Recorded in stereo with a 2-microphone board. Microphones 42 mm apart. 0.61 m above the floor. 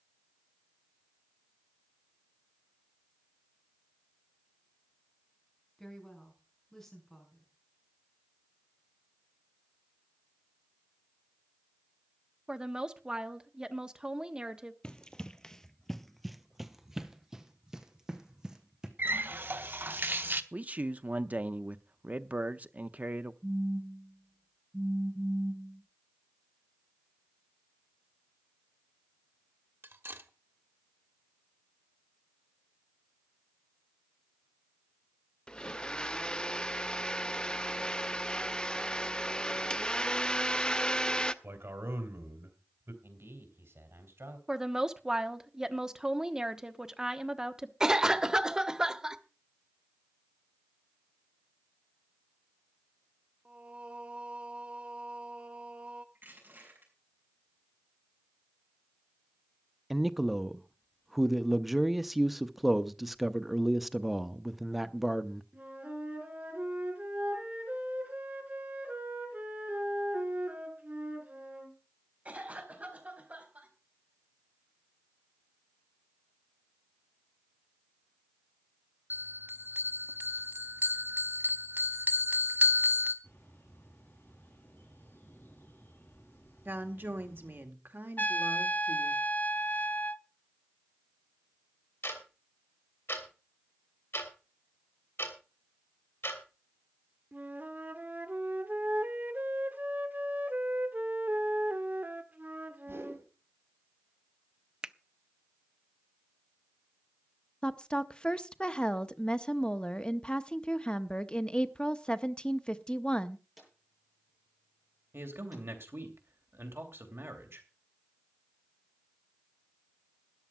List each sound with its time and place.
5.8 s a woman speaking: 10° left (ahead or behind), 5 m
12.5 s a woman speaking: 20° right (ahead or behind), 1.0 m
14.8 s running footsteps: 20° left (ahead or behind), 0.8 m; by 18.9 s 15° right (ahead or behind), 1.8 m
19.0 s a running tap: 55° right (ahead or behind), 0.8 m
20.5 s a man speaking: 35° right (ahead or behind), 0.6 m
23.4 s a phone buzzing: 15° right (ahead or behind), 7 m
29.8 s cutlery clinking: 65° right (ahead or behind), 1.2 m
35.5 s a blender: 25° left (ahead or behind), 0.6 m
41.4 s a man speaking: 75° right (ahead or behind), 3 m
43.0 s a man speaking: 80° right, 3.5 m
44.5 s a woman speaking: 15° right (ahead or behind), 1.1 m
47.8 s a cough: 15° right (ahead or behind), 0.9 m
53.5 s singing: 30° right (ahead or behind), 0.9 m
56.1 s crushing: 50° right (ahead or behind), 6.5 m
59.9 s a man speaking: centre (ahead or behind), 0.6 m
65.5 s a flute: 40° right (ahead or behind), 4.5 m
72.2 s a cough: 40° right (ahead or behind), 4 m
79.1 s a bell: 50° right (ahead or behind), 1.2 m
83.2 s a bird: 60° left (ahead or behind), 6 m
86.7 s a woman speaking: 55° right (ahead or behind), 2 m
88.2 s a trumpet: 45° left (ahead or behind), 0.5 m
92.0 s ticking: 70° left (ahead or behind), 3 m
97.3 s a flute: 45° right (ahead or behind), 1.0 m
102.9 s a whoosh: 80° right, 3.5 m
104.8 s a finger snap: 20° right (ahead or behind), 0.5 m
107.6 s a woman speaking: 25° left (ahead or behind), 0.7 m
113.6 s a drawer: centre (ahead or behind), 8.5 m
115.1 s a man speaking: 70° right (ahead or behind), 3 m